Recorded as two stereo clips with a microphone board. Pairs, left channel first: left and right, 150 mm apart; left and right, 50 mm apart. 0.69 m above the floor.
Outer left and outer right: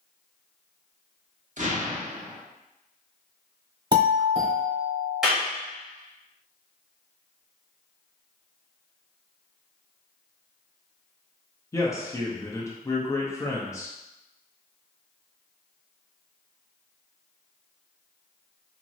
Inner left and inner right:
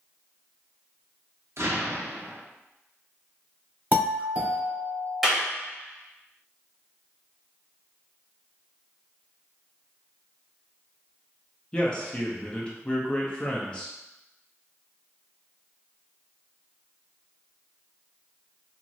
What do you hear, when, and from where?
1.6 s an explosion: 55° right (ahead or behind), 0.8 m
3.9 s a doorbell: 30° right (ahead or behind), 1.7 m
5.2 s a clap: 5° right (ahead or behind), 0.9 m
11.7 s a man speaking: 20° left (ahead or behind), 0.5 m